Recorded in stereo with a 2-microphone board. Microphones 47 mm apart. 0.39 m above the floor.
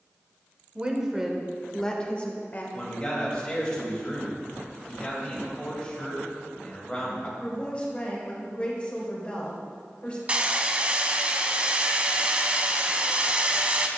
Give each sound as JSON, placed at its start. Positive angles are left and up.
{"t": 0.8, "sound": "a woman speaking", "side_deg": -25, "distance_m": 1.0}
{"t": 2.7, "sound": "a man speaking", "side_deg": 20, "distance_m": 2.5}
{"t": 7.4, "sound": "a woman speaking", "side_deg": 25, "distance_m": 1.7}
{"t": 10.3, "sound": "hammering", "side_deg": -25, "distance_m": 0.5}